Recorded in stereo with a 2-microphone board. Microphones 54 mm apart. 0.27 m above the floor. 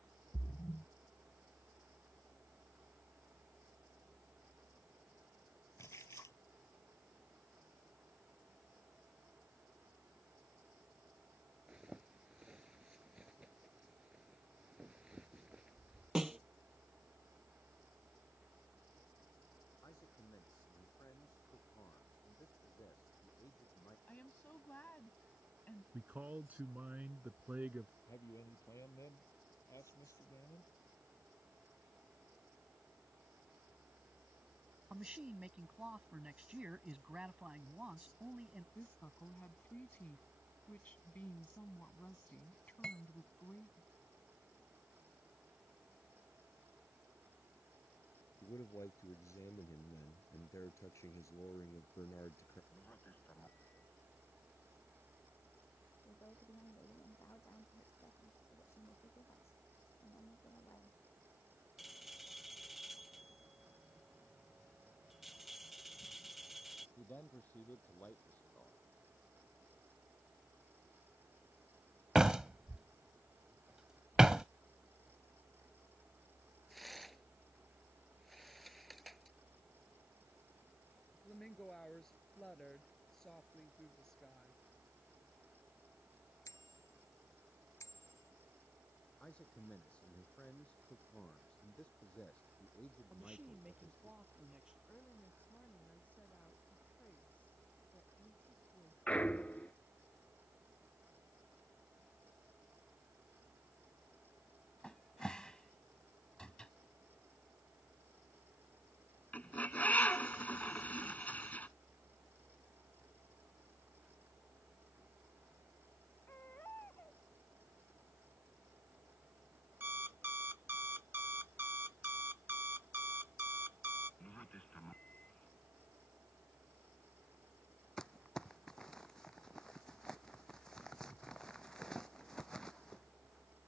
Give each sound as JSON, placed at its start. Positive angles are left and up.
{"t": 0.3, "sound": "a splash", "side_deg": 55}
{"t": 5.8, "sound": "a splash", "side_deg": 60}
{"t": 11.7, "sound": "a zipper", "side_deg": -15}
{"t": 16.1, "sound": "a snare drum", "side_deg": -10}
{"t": 19.8, "sound": "a man speaking", "side_deg": 85}
{"t": 24.1, "sound": "a woman speaking", "side_deg": 30}
{"t": 25.9, "sound": "a man speaking", "side_deg": -30}
{"t": 28.1, "sound": "a man speaking", "side_deg": 70}
{"t": 34.9, "sound": "a man speaking", "side_deg": -20}
{"t": 38.8, "sound": "a woman speaking", "side_deg": 35}
{"t": 42.8, "sound": "cutlery clinking", "side_deg": 15}
{"t": 48.4, "sound": "a man speaking", "side_deg": 70}
{"t": 52.7, "sound": "a man speaking", "side_deg": 35}
{"t": 56.0, "sound": "a woman speaking", "side_deg": 60}
{"t": 61.8, "sound": "a bell", "side_deg": -5}
{"t": 67.0, "sound": "a man speaking", "side_deg": 30}
{"t": 72.2, "sound": "a door slam", "side_deg": -15}
{"t": 76.7, "sound": "a rattle", "side_deg": 5}
{"t": 81.1, "sound": "a woman speaking", "side_deg": 5}
{"t": 86.5, "sound": "a bicycle bell", "side_deg": 75}
{"t": 89.2, "sound": "a man speaking", "side_deg": 20}
{"t": 93.1, "sound": "a man speaking", "side_deg": -20}
{"t": 94.9, "sound": "a woman speaking", "side_deg": 30}
{"t": 99.1, "sound": "a clunk", "side_deg": 25}
{"t": 104.8, "sound": "a cupboard door", "side_deg": 15}
{"t": 109.3, "sound": "a bird", "side_deg": 30}
{"t": 116.3, "sound": "a baby crying", "side_deg": 40}
{"t": 119.8, "sound": "an alarm clock", "side_deg": -40}
{"t": 124.2, "sound": "a man speaking", "side_deg": 25}
{"t": 128.0, "sound": "crumpling", "side_deg": 15}